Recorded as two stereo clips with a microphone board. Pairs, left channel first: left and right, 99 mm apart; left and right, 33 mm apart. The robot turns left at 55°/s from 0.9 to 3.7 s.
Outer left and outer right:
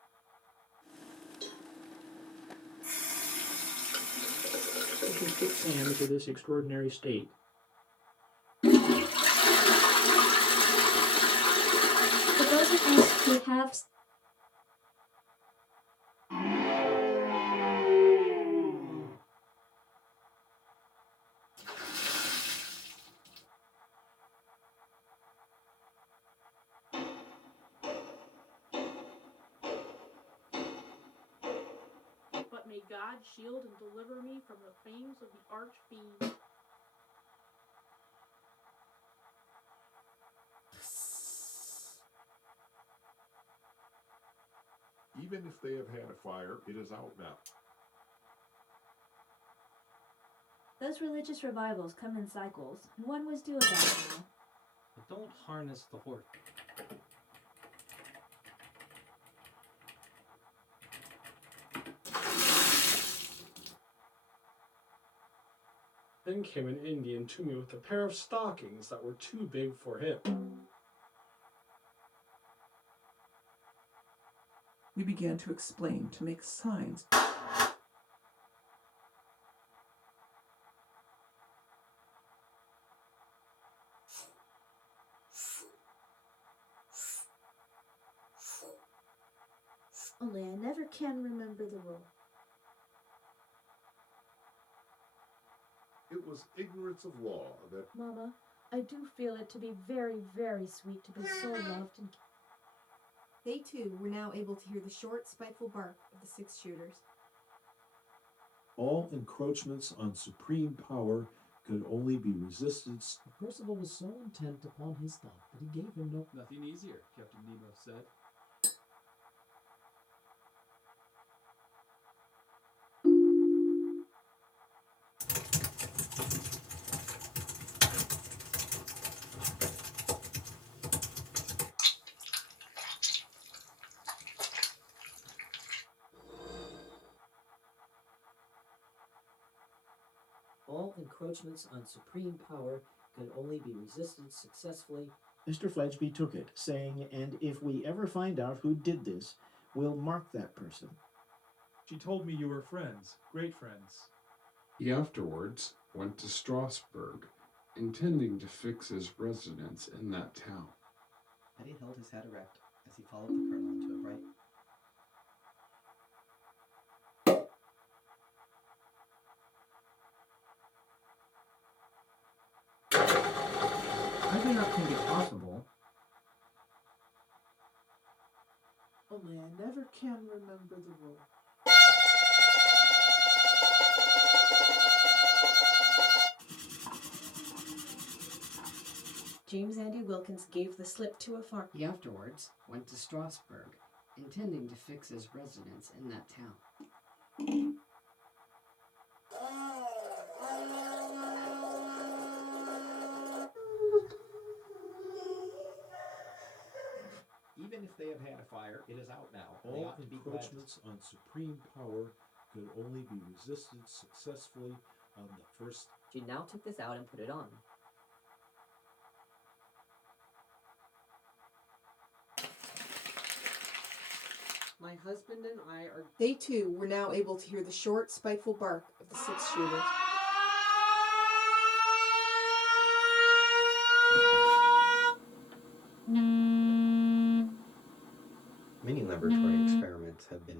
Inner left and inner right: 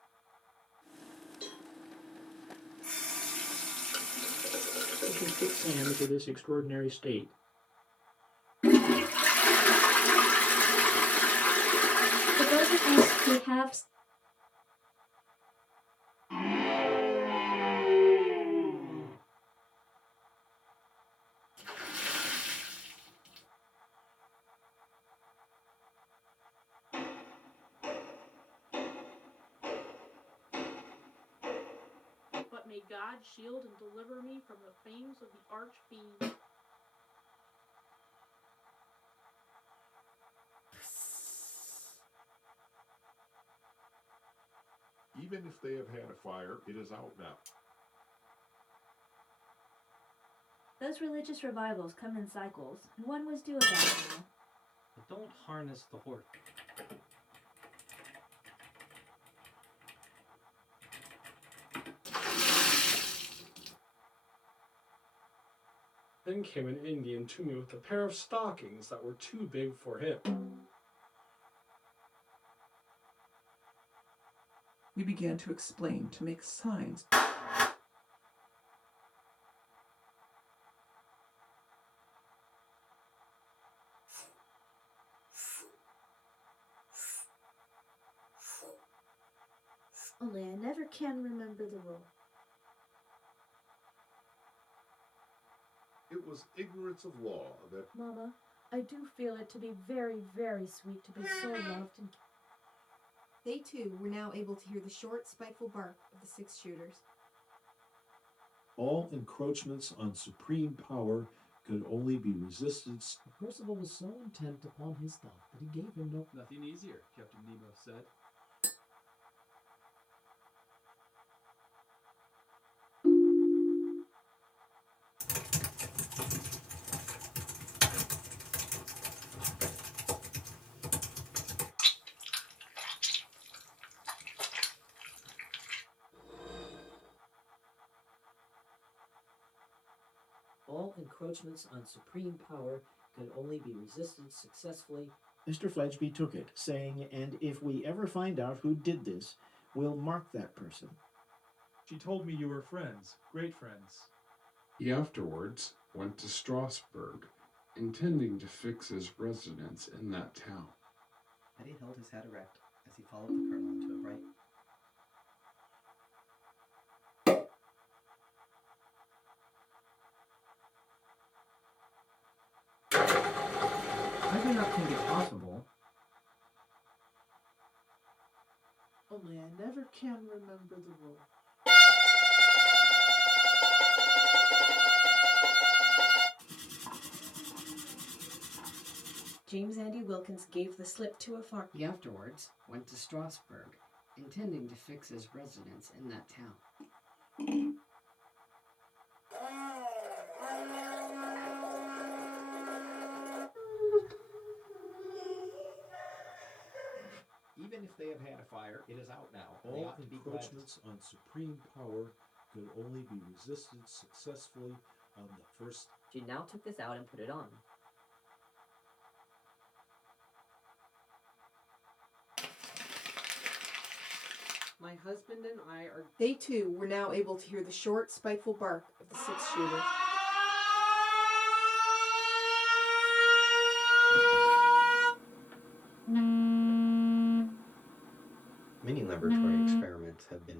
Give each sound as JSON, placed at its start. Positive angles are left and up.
{"t": 1.4, "sound": "a cowbell", "side_deg": -45, "distance_m": 1.3}
{"t": 2.8, "sound": "a running tap", "side_deg": 20, "distance_m": 0.8}
{"t": 5.1, "sound": "a man speaking", "side_deg": 20, "distance_m": 1.2}
{"t": 8.6, "sound": "a toilet flushing", "side_deg": 55, "distance_m": 0.7}
{"t": 12.4, "sound": "a woman speaking", "side_deg": 25, "distance_m": 1.5}
{"t": 16.3, "sound": "a scream", "side_deg": -20, "distance_m": 1.9}
{"t": 21.6, "sound": "a splash", "side_deg": -25, "distance_m": 1.9}
{"t": 26.9, "sound": "ticking", "side_deg": 60, "distance_m": 0.8}
{"t": 32.5, "sound": "a woman speaking", "side_deg": 20, "distance_m": 1.3}
{"t": 36.2, "sound": "a snare drum", "side_deg": -25, "distance_m": 1.6}
{"t": 40.7, "sound": "a hiss", "side_deg": 40, "distance_m": 0.7}
{"t": 45.1, "sound": "a man speaking", "side_deg": 20, "distance_m": 1.2}
{"t": 47.5, "sound": "cutlery clinking", "side_deg": -15, "distance_m": 1.6}
{"t": 50.8, "sound": "a woman speaking", "side_deg": 40, "distance_m": 1.5}
{"t": 53.6, "sound": "dishes clattering", "side_deg": -25, "distance_m": 0.9}
{"t": 55.0, "sound": "a man speaking", "side_deg": 30, "distance_m": 1.3}
{"t": 56.3, "sound": "typing on a keyboard", "side_deg": 15, "distance_m": 1.0}
{"t": 62.0, "sound": "a splash", "side_deg": 20, "distance_m": 0.6}
{"t": 66.2, "sound": "a man speaking", "side_deg": -10, "distance_m": 1.8}
{"t": 70.2, "sound": "a snare drum", "side_deg": -20, "distance_m": 1.7}
{"t": 75.0, "sound": "a woman speaking", "side_deg": -20, "distance_m": 1.1}
{"t": 77.1, "sound": "a clap", "side_deg": 35, "distance_m": 1.1}
{"t": 84.1, "sound": "a whoosh", "side_deg": -60, "distance_m": 0.8}
{"t": 90.2, "sound": "a woman speaking", "side_deg": 25, "distance_m": 1.2}
{"t": 96.1, "sound": "a man speaking", "side_deg": -20, "distance_m": 1.3}
{"t": 97.9, "sound": "a woman speaking", "side_deg": 5, "distance_m": 1.3}
{"t": 101.2, "sound": "a child speaking", "side_deg": -35, "distance_m": 0.9}
{"t": 103.5, "sound": "a woman speaking", "side_deg": -15, "distance_m": 1.1}
{"t": 108.8, "sound": "a man speaking", "side_deg": 15, "distance_m": 1.1}
{"t": 113.2, "sound": "a man speaking", "side_deg": 35, "distance_m": 1.7}
{"t": 116.3, "sound": "a man speaking", "side_deg": 30, "distance_m": 1.9}
{"t": 118.6, "sound": "tapping", "side_deg": -60, "distance_m": 0.5}
{"t": 123.0, "sound": "a ringtone", "side_deg": 5, "distance_m": 1.0}
{"t": 125.2, "sound": "typing on a keyboard", "side_deg": 5, "distance_m": 1.7}
{"t": 131.8, "sound": "chewing", "side_deg": 30, "distance_m": 0.8}
{"t": 136.1, "sound": "a whoosh", "side_deg": -30, "distance_m": 1.7}
{"t": 140.7, "sound": "a man speaking", "side_deg": -20, "distance_m": 1.1}
{"t": 145.5, "sound": "a man speaking", "side_deg": 5, "distance_m": 1.3}
{"t": 151.9, "sound": "a man speaking", "side_deg": 15, "distance_m": 1.3}
{"t": 154.8, "sound": "a man speaking", "side_deg": 10, "distance_m": 1.9}
{"t": 161.6, "sound": "a man speaking", "side_deg": 30, "distance_m": 1.4}
{"t": 163.3, "sound": "a ringtone", "side_deg": 15, "distance_m": 0.6}
{"t": 167.3, "sound": "a pop", "side_deg": -15, "distance_m": 1.2}
{"t": 172.9, "sound": "a drill", "side_deg": -10, "distance_m": 1.9}
{"t": 174.3, "sound": "a man speaking", "side_deg": -5, "distance_m": 2.0}
{"t": 179.1, "sound": "a woman speaking", "side_deg": -20, "distance_m": 1.6}
{"t": 181.7, "sound": "a violin", "side_deg": 30, "distance_m": 0.7}
{"t": 186.4, "sound": "cutlery clinking", "side_deg": 5, "distance_m": 0.8}
{"t": 189.5, "sound": "a woman speaking", "side_deg": 5, "distance_m": 1.2}
{"t": 191.7, "sound": "a man speaking", "side_deg": -10, "distance_m": 2.0}
{"t": 196.8, "sound": "scissors", "side_deg": 65, "distance_m": 0.6}
{"t": 199.3, "sound": "a blender", "side_deg": -45, "distance_m": 1.3}
{"t": 203.6, "sound": "laughter", "side_deg": 40, "distance_m": 1.3}
{"t": 207.6, "sound": "a man speaking", "side_deg": -5, "distance_m": 1.8}
{"t": 209.6, "sound": "a man speaking", "side_deg": 15, "distance_m": 1.3}
{"t": 216.1, "sound": "a man speaking", "side_deg": 25, "distance_m": 1.2}
{"t": 222.4, "sound": "crumpling", "side_deg": -25, "distance_m": 0.5}
{"t": 224.8, "sound": "a woman speaking", "side_deg": -35, "distance_m": 1.5}
{"t": 226.2, "sound": "a woman speaking", "side_deg": 40, "distance_m": 1.3}
{"t": 229.1, "sound": "an alarm", "side_deg": 10, "distance_m": 0.8}
{"t": 234.1, "sound": "a phone buzzing", "side_deg": 60, "distance_m": 0.6}
{"t": 238.8, "sound": "a man speaking", "side_deg": 25, "distance_m": 1.5}